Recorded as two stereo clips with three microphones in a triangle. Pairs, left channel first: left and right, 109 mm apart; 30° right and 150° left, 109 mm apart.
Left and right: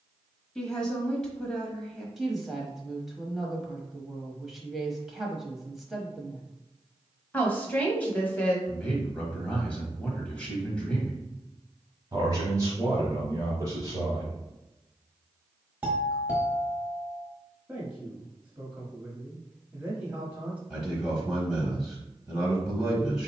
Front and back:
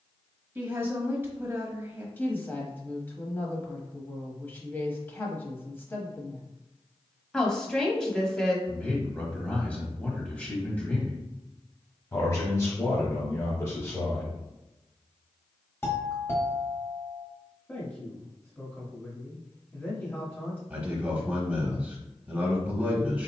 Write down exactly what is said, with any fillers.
She has only to put out her hand " She decided to move to another part of the world where she raised cabbages and studied them there. "How strange this is!" The maiden rubbed her eyes and wondered if she had been dreaming. Tarzan squatted on the opposite side. "Thank you," spoke Uncle Wiggily, and then he hopped on. "I take off my mask, and out of politeness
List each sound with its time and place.
0.6 s a woman speaking: 160° left, 1.0 m
2.2 s a woman speaking: 5° right, 0.9 m
7.3 s a woman speaking: 45° left, 1.0 m
8.7 s a man speaking: 30° left, 1.5 m
12.1 s a man speaking: 65° right, 1.2 m
15.8 s a doorbell: 40° right, 1.4 m
17.7 s a man speaking: 45° right, 1.1 m
20.7 s a man speaking: 155° right, 1.0 m